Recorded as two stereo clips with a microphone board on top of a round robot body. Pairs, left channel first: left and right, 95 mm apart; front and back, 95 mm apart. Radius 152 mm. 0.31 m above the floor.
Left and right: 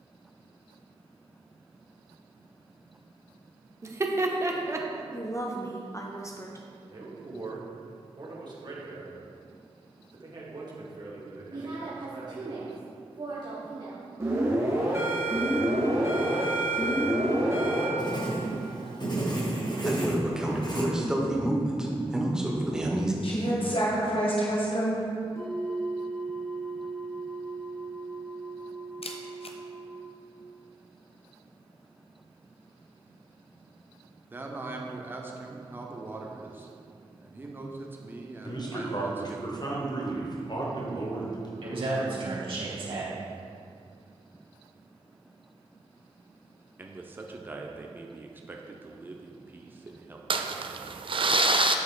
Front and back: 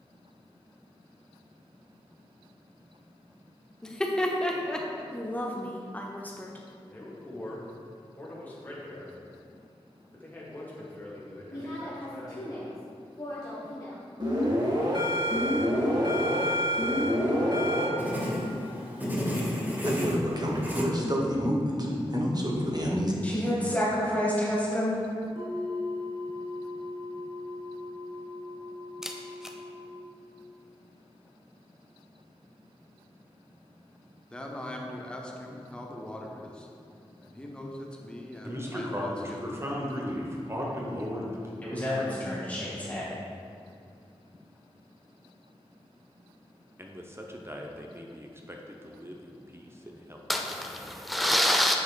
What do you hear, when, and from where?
3.8 s laughter: 75° right, 1.4 m
5.1 s a woman speaking: 60° left, 0.9 m
6.9 s a man speaking: 70° right, 2.5 m
11.5 s a woman speaking: 50° right, 2 m
14.2 s an alarm: 150° right, 2.5 m
18.0 s writing: 115° left, 2 m
19.8 s a man speaking: 170° right, 1.9 m
23.2 s a woman speaking: 75° left, 2.5 m
25.4 s a bell: 150° left, 2 m
29.0 s a camera shutter: 95° left, 0.9 m
34.3 s a man speaking: 65° right, 1.3 m
38.5 s a man speaking: 120° left, 1.5 m
41.6 s a man speaking: 75° right, 3.5 m
46.8 s a man speaking: 140° right, 0.9 m
50.3 s crumpling: 90° right, 0.7 m